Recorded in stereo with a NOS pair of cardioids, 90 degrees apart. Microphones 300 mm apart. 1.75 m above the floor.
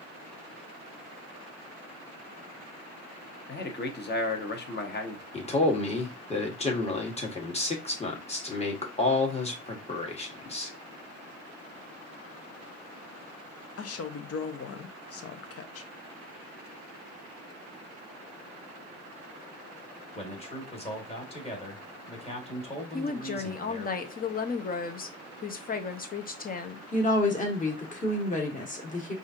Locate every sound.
3.5 s a man speaking: 35° left, 1.2 m
5.3 s a man speaking: 20° left, 1.4 m
13.8 s a woman speaking: 50° left, 0.8 m
20.1 s a man speaking: 20° left, 1.7 m
22.9 s a woman speaking: 30° left, 0.8 m
26.9 s a woman speaking: 25° left, 1.6 m